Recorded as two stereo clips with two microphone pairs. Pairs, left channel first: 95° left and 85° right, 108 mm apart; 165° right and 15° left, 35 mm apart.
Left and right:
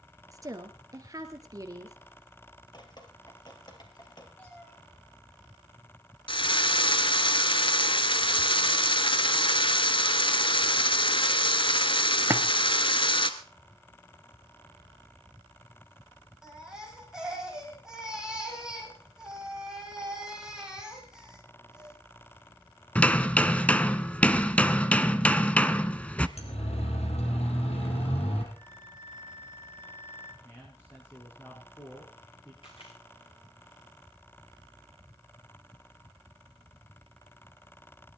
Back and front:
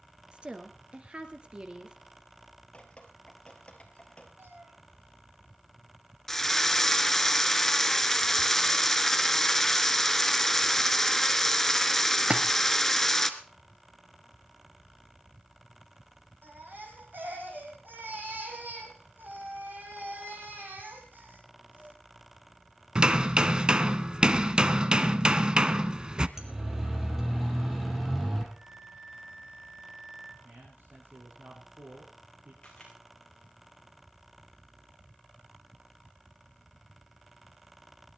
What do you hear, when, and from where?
0.3 s a woman speaking: 40° right, 2 m
2.7 s dripping: 135° left, 2.5 m
4.4 s a cat meowing: 15° left, 6.5 m
6.3 s a drill: 115° left, 1.0 m
12.3 s a splash: 25° right, 1.6 m
16.4 s a baby crying: 5° right, 4.5 m
22.9 s hammering: 25° left, 0.7 m
26.4 s a siren: 90° left, 3.5 m; by 28.4 s 105° left, 4.5 m
28.5 s a flute: 45° right, 3 m
30.4 s a man speaking: 25° left, 6 m
32.6 s a camera shutter: 130° left, 4.5 m